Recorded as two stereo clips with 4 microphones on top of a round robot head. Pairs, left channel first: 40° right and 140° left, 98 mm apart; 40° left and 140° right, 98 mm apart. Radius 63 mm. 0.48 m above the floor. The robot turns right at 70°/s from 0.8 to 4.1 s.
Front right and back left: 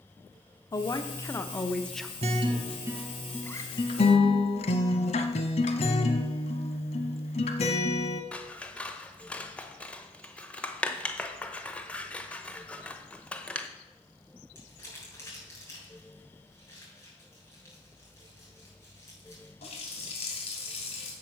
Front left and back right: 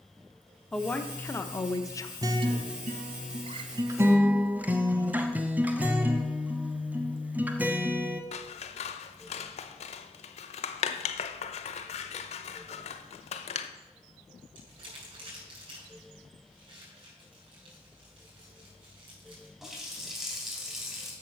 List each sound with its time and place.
0.7 s a woman speaking: 40° right, 1.1 m; by 2.1 s 55° left, 1.1 m
2.2 s a guitar: 165° left, 0.9 m; by 8.2 s 65° right, 0.9 m
8.3 s scissors: 40° left, 0.9 m
14.6 s crumpling: 100° right, 6.5 m
19.6 s a running tap: 55° right, 3 m